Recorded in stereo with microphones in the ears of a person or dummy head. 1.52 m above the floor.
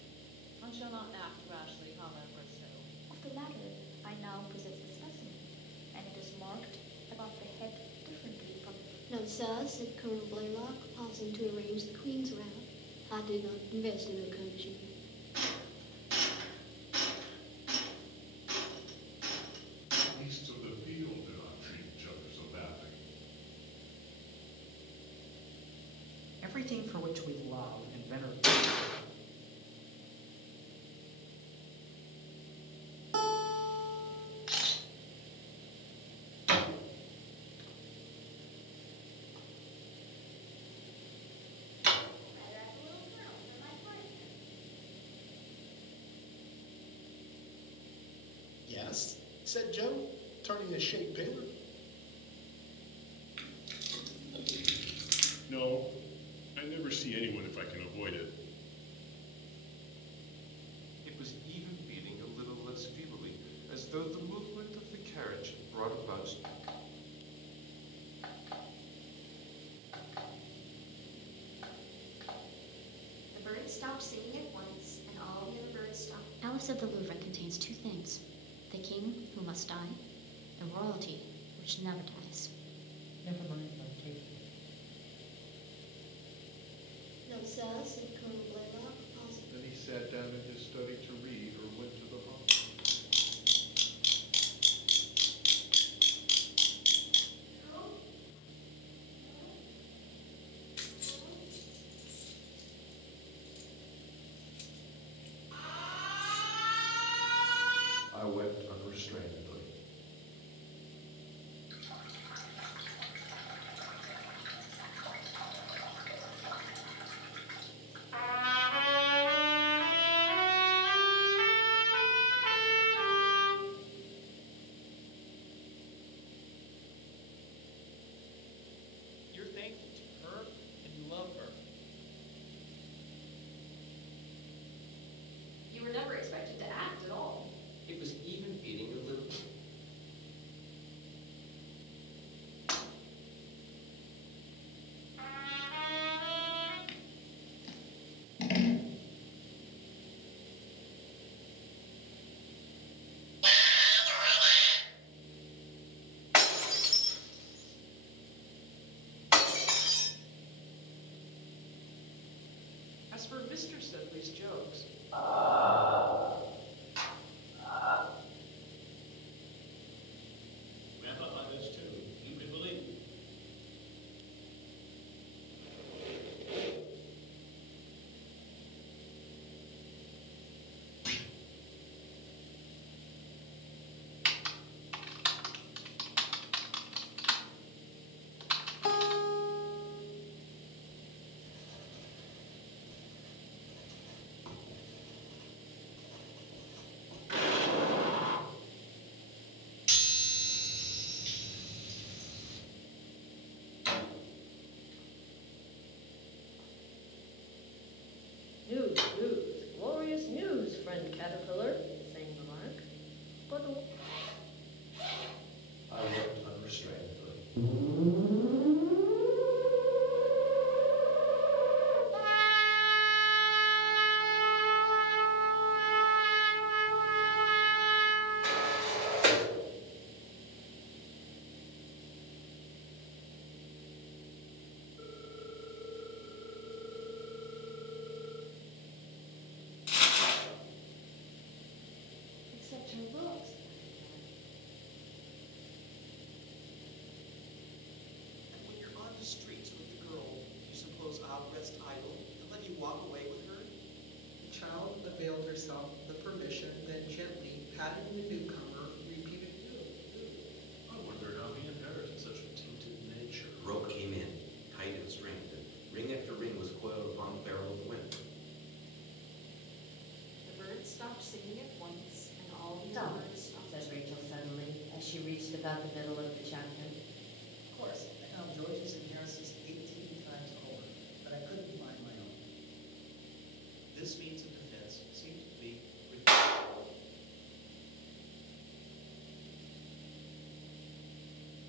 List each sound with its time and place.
0.6 s a woman speaking: 25° right (ahead or behind), 0.6 m
3.1 s a woman speaking: 10° right (ahead or behind), 0.8 m
9.1 s a woman speaking: centre (ahead or behind), 0.7 m
15.3 s a rattle: 65° right (ahead or behind), 1.4 m
20.1 s a man speaking: 65° right (ahead or behind), 1.4 m
26.4 s a man speaking: 55° right (ahead or behind), 0.6 m
28.4 s a gunshot: centre (ahead or behind), 0.5 m
33.1 s a guitar: 70° right (ahead or behind), 0.9 m
34.5 s a camera shutter: 5° right (ahead or behind), 0.9 m
36.5 s a door slam: 30° right (ahead or behind), 0.7 m
42.2 s a woman speaking: 35° right (ahead or behind), 1.3 m
48.7 s a man speaking: 25° left (ahead or behind), 0.7 m
53.4 s crushing: 45° right (ahead or behind), 0.9 m
55.5 s a man speaking: 45° left (ahead or behind), 0.7 m
61.0 s a man speaking: 60° right (ahead or behind), 0.7 m
66.4 s an alarm clock: 5° right (ahead or behind), 0.6 m
73.3 s a woman speaking: 75° right (ahead or behind), 1.4 m
76.4 s a woman speaking: 55° right (ahead or behind), 0.6 m
83.2 s a man speaking: 15° left (ahead or behind), 1.0 m
87.3 s a woman speaking: 30° right (ahead or behind), 1.0 m
89.5 s a man speaking: 25° right (ahead or behind), 0.5 m
92.5 s a camera shutter: 5° left (ahead or behind), 0.8 m
97.4 s a child speaking: 60° right (ahead or behind), 2.5 m
100.8 s keys jangling: 25° left (ahead or behind), 0.5 m
105.5 s an alarm: 75° right (ahead or behind), 0.9 m
108.1 s a man speaking: 5° right (ahead or behind), 1.4 m
111.7 s a running tap: 25° right (ahead or behind), 0.7 m
118.1 s a trumpet: 70° right (ahead or behind), 2.5 m
129.3 s a man speaking: 60° left (ahead or behind), 0.6 m
135.7 s a woman speaking: 55° right (ahead or behind), 1.2 m
137.9 s a man speaking: 55° right (ahead or behind), 2.5 m
139.3 s a snare drum: 45° right (ahead or behind), 2 m
142.7 s breaking glass: 5° left (ahead or behind), 1.2 m
145.2 s a trumpet: 20° right (ahead or behind), 1.9 m
146.9 s scissors: 45° left (ahead or behind), 0.7 m
153.4 s a shout: 30° right (ahead or behind), 0.9 m
156.3 s breaking glass: 5° right (ahead or behind), 1.9 m
163.1 s a woman speaking: 60° right (ahead or behind), 1.1 m
165.1 s breathing: 55° right (ahead or behind), 1.8 m
167.0 s a clap: 70° right (ahead or behind), 2.5 m
170.9 s a man speaking: 50° right (ahead or behind), 2 m
175.5 s a squeak: 35° right (ahead or behind), 0.8 m
181.1 s a clunk: 10° left (ahead or behind), 1.2 m
184.2 s typing on a keyboard: 5° right (ahead or behind), 0.5 m
188.8 s a guitar: 50° left (ahead or behind), 0.6 m
190.9 s writing: 85° right, 1.3 m
197.3 s an explosion: 50° right (ahead or behind), 1.7 m
199.9 s a chime: 35° right (ahead or behind), 2 m
203.8 s a door slam: 5° right (ahead or behind), 1.8 m
208.7 s a woman speaking: 10° left (ahead or behind), 0.8 m
213.9 s a zipper: 35° right (ahead or behind), 1.0 m
215.9 s a man speaking: 35° right (ahead or behind), 1.1 m
217.6 s a whoosh: 75° right (ahead or behind), 0.7 m
222.1 s a trumpet: 75° right (ahead or behind), 0.7 m
228.4 s a sliding door: 55° right (ahead or behind), 1.3 m
235.0 s a ringtone: centre (ahead or behind), 1.5 m
239.9 s crumpling: 40° left (ahead or behind), 0.8 m
242.5 s a woman speaking: 55° right (ahead or behind), 0.6 m
248.5 s a man speaking: 60° right (ahead or behind), 1.0 m
254.4 s a woman speaking: 75° right (ahead or behind), 1.3 m
259.6 s a woman speaking: 45° right (ahead or behind), 2.5 m
260.9 s a man speaking: 45° right (ahead or behind), 1.3 m
263.6 s a man speaking: 70° right (ahead or behind), 1.9 m
268.1 s a finger snap: 30° right (ahead or behind), 2 m
270.5 s a woman speaking: 5° right (ahead or behind), 1.2 m
272.9 s a woman speaking: 15° left (ahead or behind), 1.0 m
277.6 s a man speaking: 75° right (ahead or behind), 1.4 m
283.9 s a man speaking: 50° right (ahead or behind), 0.8 m
286.3 s a clap: 40° right (ahead or behind), 0.8 m